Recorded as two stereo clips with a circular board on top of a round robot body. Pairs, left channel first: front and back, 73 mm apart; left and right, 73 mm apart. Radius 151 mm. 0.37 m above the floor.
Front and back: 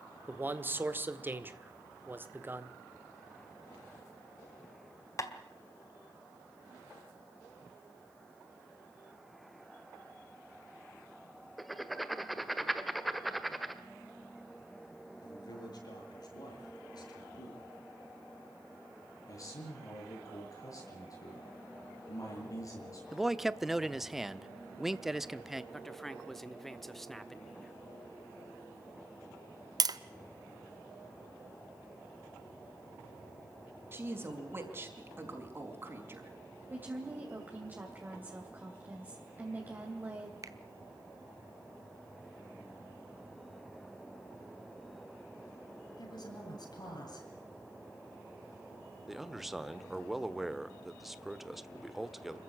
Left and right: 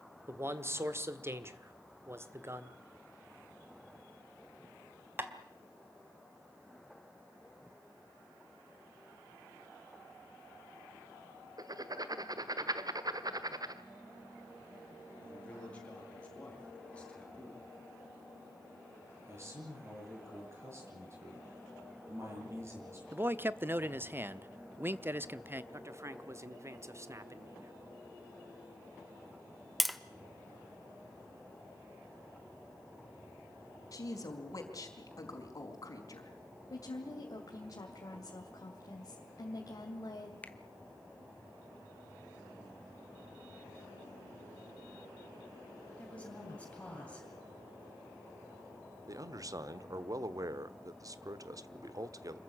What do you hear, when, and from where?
0.3 s a man speaking: 130° right, 2 m
5.2 s tapping: 35° right, 2 m
11.6 s writing: 90° right, 1.6 m
15.2 s a man speaking: 15° left, 8 m
19.2 s a man speaking: 40° right, 8 m
23.1 s a man speaking: 100° right, 1.0 m
25.7 s a man speaking: 85° right, 1.4 m
29.8 s tapping: straight behind, 1.1 m
33.9 s a woman speaking: 125° left, 4.5 m
36.7 s a woman speaking: 120° left, 3 m
40.4 s a finger snap: 155° left, 1.4 m
46.0 s a woman speaking: 15° left, 8.5 m
49.1 s a man speaking: 95° right, 1.4 m